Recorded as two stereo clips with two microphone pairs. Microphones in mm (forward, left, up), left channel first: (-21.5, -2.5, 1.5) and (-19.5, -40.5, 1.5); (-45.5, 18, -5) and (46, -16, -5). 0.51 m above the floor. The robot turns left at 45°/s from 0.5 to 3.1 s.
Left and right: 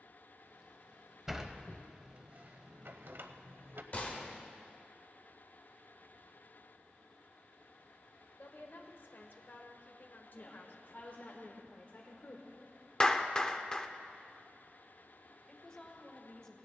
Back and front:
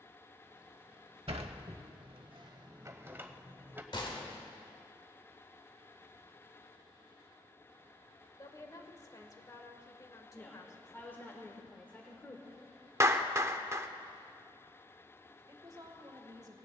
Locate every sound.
1.3 s a sliding door: 5° right, 0.8 m; by 3.8 s 90° right, 0.8 m
3.9 s a gunshot: 135° left, 1.7 m
8.4 s a woman speaking: 110° left, 1.4 m
10.3 s a woman speaking: 95° left, 1.3 m
13.0 s a clap: 30° left, 0.7 m
15.5 s a woman speaking: 25° left, 1.6 m